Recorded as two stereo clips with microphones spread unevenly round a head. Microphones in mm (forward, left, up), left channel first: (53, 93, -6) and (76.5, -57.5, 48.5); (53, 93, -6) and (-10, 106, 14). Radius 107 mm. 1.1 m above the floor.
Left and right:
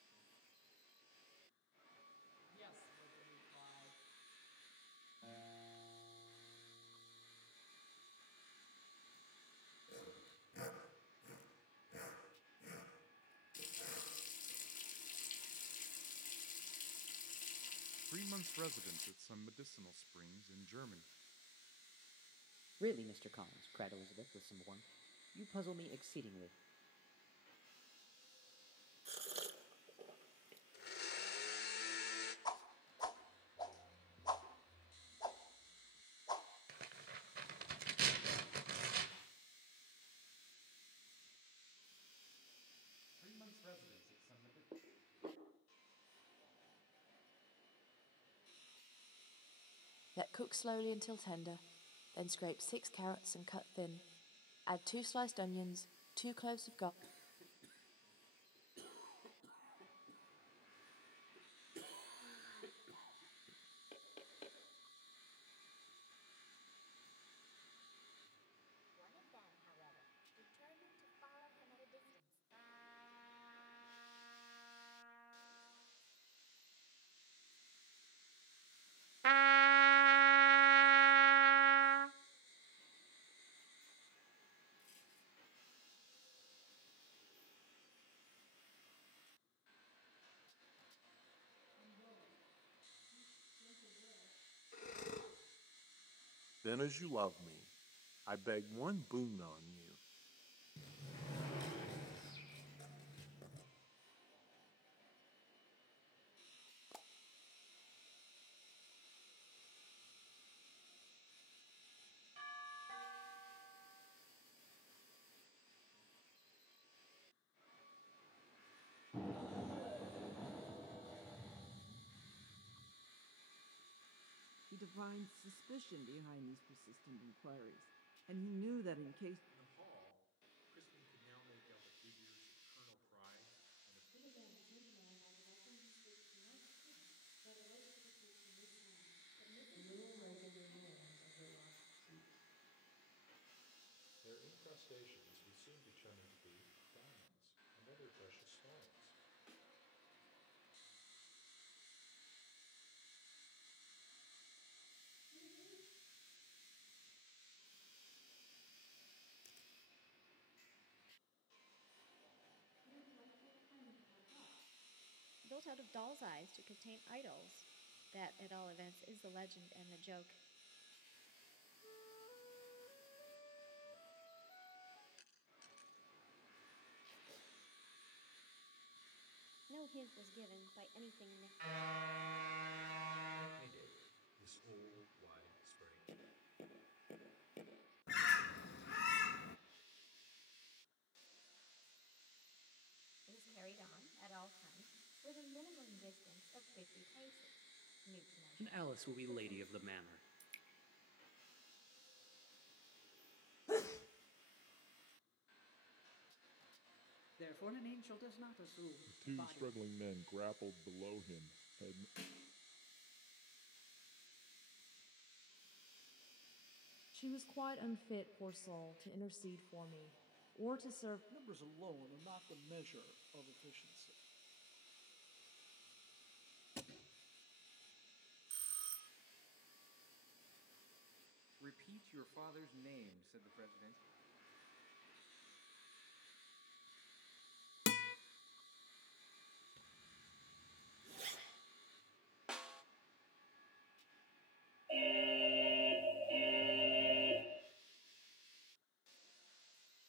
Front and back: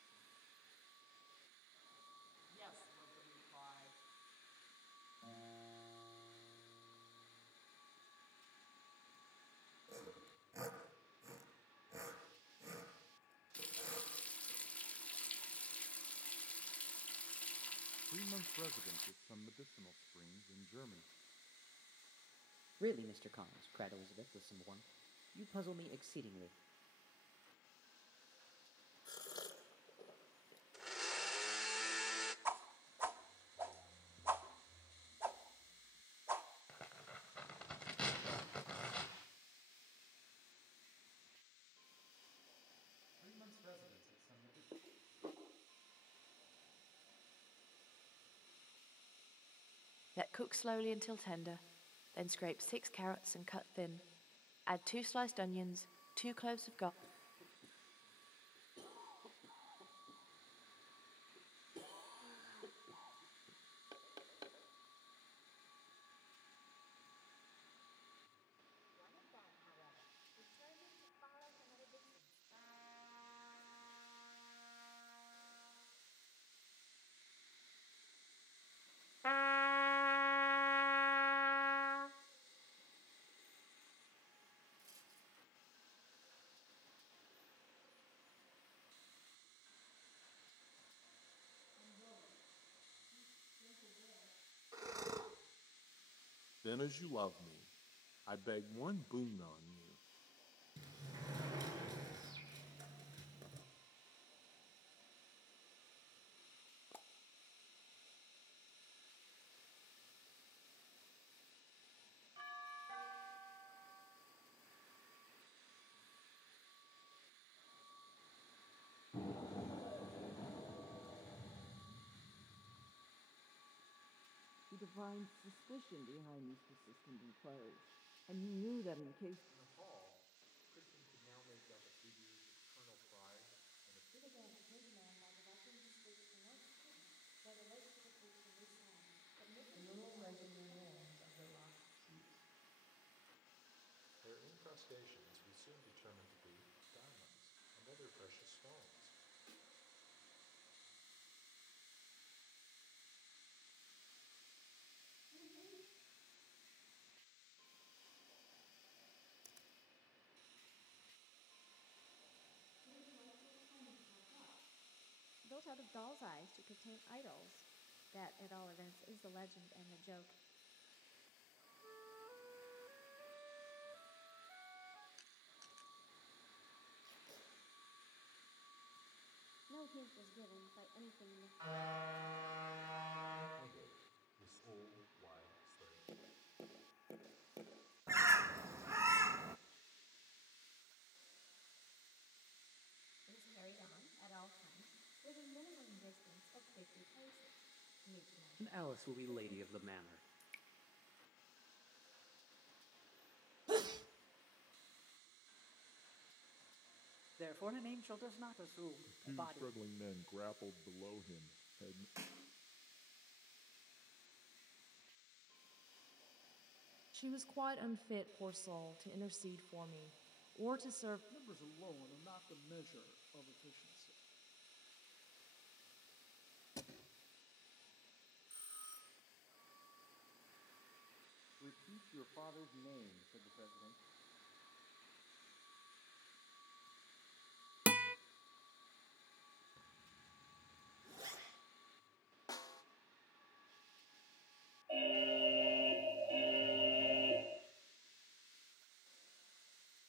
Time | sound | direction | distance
2.5 | a woman speaking | 115° left | 8 m
5.2 | a guitar | 160° right | 9 m
9.9 | sawing | 140° left | 6 m
13.5 | a running tap | 60° left | 1.6 m
18.1 | a man speaking | 70° right | 0.6 m
22.8 | a man speaking | 155° right | 0.7 m
29.1 | a gasp | 30° right | 3 m
30.7 | a blender | 85° left | 2 m
32.5 | a whoosh | 175° right | 0.7 m
36.7 | tearing paper | 100° right | 1.9 m
43.2 | a man speaking | straight behind | 6.5 m
44.7 | dishes clattering | 150° right | 2.5 m
50.2 | a woman speaking | 50° left | 1.0 m
57.0 | a cough | 130° right | 2.5 m
63.9 | knocking | 160° left | 2.5 m
69.0 | a woman speaking | 35° left | 6 m
72.5 | a trumpet | 165° right | 6.5 m
79.2 | a trumpet | 65° right | 0.7 m
84.8 | a rattle | 145° left | 4.5 m
91.8 | a woman speaking | 135° right | 9 m
94.7 | breathing | 135° left | 1.4 m
96.6 | a man speaking | 10° right | 0.7 m
100.8 | a sliding door | 175° left | 4.5 m
106.9 | a pop | 75° right | 0.7 m
112.4 | a doorbell | 150° right | 9.5 m
119.1 | an explosion | 10° left | 3.5 m
124.7 | a woman speaking | 100° right | 0.5 m
129.5 | a man speaking | 95° right | 4.5 m
134.1 | a woman speaking | 140° left | 5.5 m
139.8 | a woman speaking | 135° left | 5.5 m
144.2 | a man speaking | 155° left | 4 m
149.5 | a snare drum | 165° right | 2.0 m
155.3 | a child speaking | 140° left | 7.5 m
159.4 | a finger snap | 145° left | 3 m
162.8 | a woman speaking | straight behind | 9 m
165.4 | a woman speaking | 40° right | 1.2 m
171.8 | a flute | straight behind | 1.0 m
175.2 | crushing | 140° left | 8.5 m
177.0 | tape being pulled | 170° right | 7 m
179.7 | a woman speaking | 35° right | 1.7 m
181.6 | a car horn | 135° right | 6 m
183.6 | a man speaking | 95° right | 5 m
186.1 | tapping | 155° left | 6 m
188.1 | a bird | 125° left | 0.9 m
193.3 | a woman speaking | 15° left | 5 m
198.6 | a man speaking | 125° right | 1.0 m
200.4 | dripping | 120° right | 1.0 m
203.7 | a sneeze | 170° left | 0.5 m
207.4 | a man speaking | 110° left | 1.9 m
209.1 | a man speaking | 35° right | 0.5 m
212.2 | a snare drum | 135° left | 4 m
217.1 | a woman speaking | 160° left | 0.9 m
221.3 | a man speaking | 30° right | 1.9 m
226.8 | a thud | 20° left | 6.5 m
228.5 | a bell | 115° right | 1.2 m
231.6 | a man speaking | 70° right | 1.7 m
237.9 | a guitar | 110° left | 0.5 m
239.8 | a zipper | 135° right | 4.5 m
242.5 | a snare drum | 5° left | 1.7 m
244.9 | an alarm | 150° right | 3 m